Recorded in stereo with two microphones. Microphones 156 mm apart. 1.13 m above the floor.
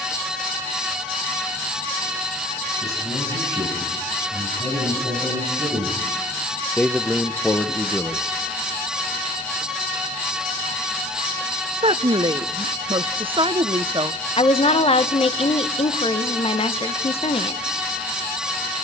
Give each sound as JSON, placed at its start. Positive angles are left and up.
{"t": 2.8, "sound": "a man speaking", "side_deg": 20, "distance_m": 7.0}
{"t": 6.8, "sound": "a man speaking", "side_deg": 5, "distance_m": 0.7}
{"t": 11.8, "sound": "a woman speaking", "side_deg": -35, "distance_m": 0.6}
{"t": 14.4, "sound": "a woman speaking", "side_deg": 40, "distance_m": 0.9}